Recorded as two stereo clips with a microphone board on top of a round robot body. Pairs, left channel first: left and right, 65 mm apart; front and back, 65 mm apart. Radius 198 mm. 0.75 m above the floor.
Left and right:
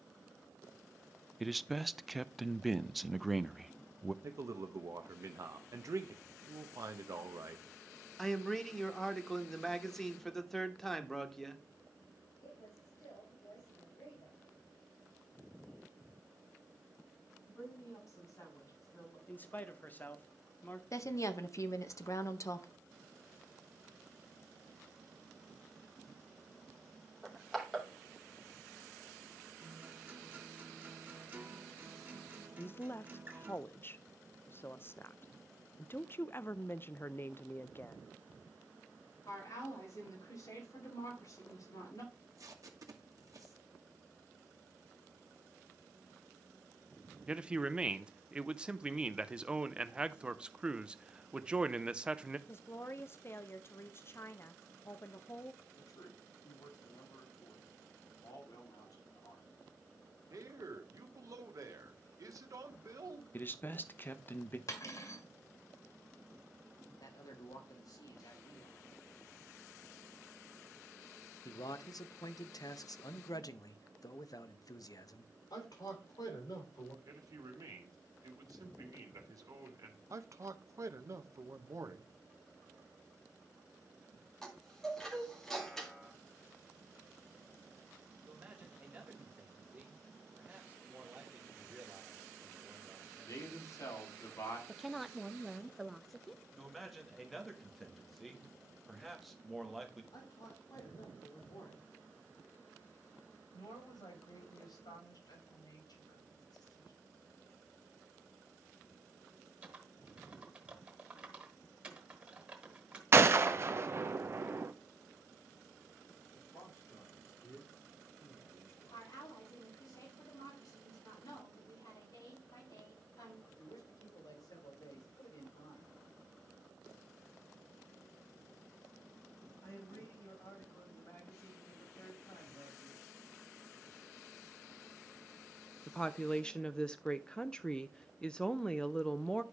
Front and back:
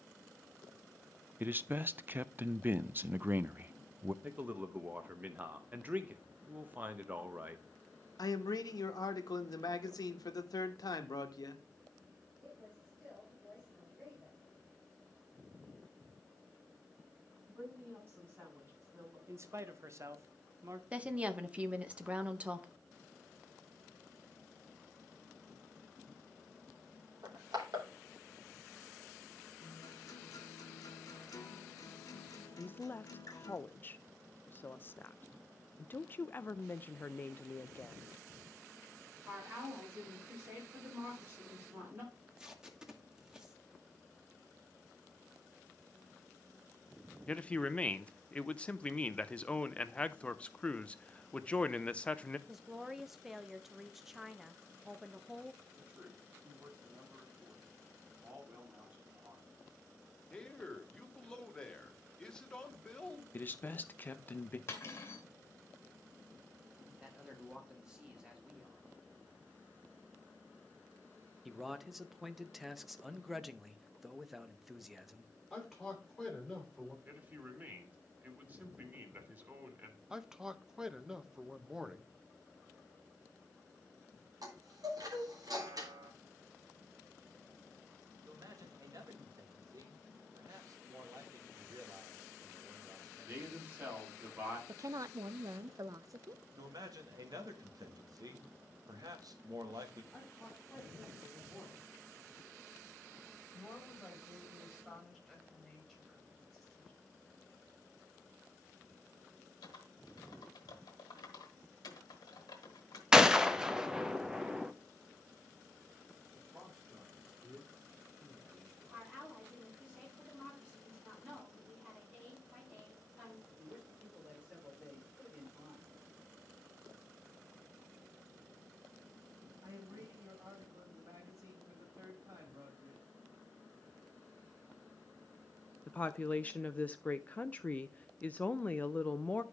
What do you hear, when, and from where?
1.4 s a man speaking: straight behind, 0.6 m
4.2 s a man speaking: 115° right, 0.9 m
8.2 s a man speaking: 5° left, 1.2 m
12.4 s a woman speaking: 100° left, 4 m
17.5 s a woman speaking: 125° left, 7 m
19.3 s a man speaking: 145° left, 0.9 m
20.9 s a woman speaking: 115° left, 1.0 m
27.2 s crushing: straight behind, 2.5 m
29.6 s a guitar: 30° right, 1.3 m
32.6 s a woman speaking: 45° left, 0.5 m
39.2 s a woman speaking: 125° left, 5 m
42.1 s tape being pulled: 105° right, 1.8 m
47.3 s a man speaking: 40° right, 0.9 m
52.5 s a woman speaking: 95° left, 0.7 m
55.7 s a man speaking: 115° left, 2 m
60.3 s a man speaking: 75° right, 1.7 m
63.3 s a man speaking: 45° left, 1.0 m
64.7 s cutlery clinking: 55° left, 1.6 m
67.0 s a man speaking: 105° left, 1.6 m
71.5 s a man speaking: 95° left, 0.7 m
75.5 s a man speaking: 95° left, 3.5 m
77.0 s a man speaking: 120° right, 2 m
80.1 s a man speaking: 100° right, 1.1 m
84.4 s a chime: 175° left, 2.5 m
88.2 s a man speaking: 155° right, 2.5 m
93.3 s a man speaking: 125° left, 2.5 m
94.7 s a woman speaking: straight behind, 0.6 m
96.6 s a man speaking: straight behind, 1.8 m
100.1 s a man speaking: 85° left, 2.5 m
103.5 s a woman speaking: 95° left, 6 m
109.6 s typing on a keyboard: 20° right, 1.4 m
113.1 s a gunshot: 105° right, 0.9 m
116.2 s a man speaking: 120° left, 5.5 m
118.9 s a woman speaking: 110° left, 6 m
123.5 s a man speaking: 105° left, 3.5 m
129.6 s a man speaking: 140° left, 5 m
135.9 s a woman speaking: 30° left, 0.7 m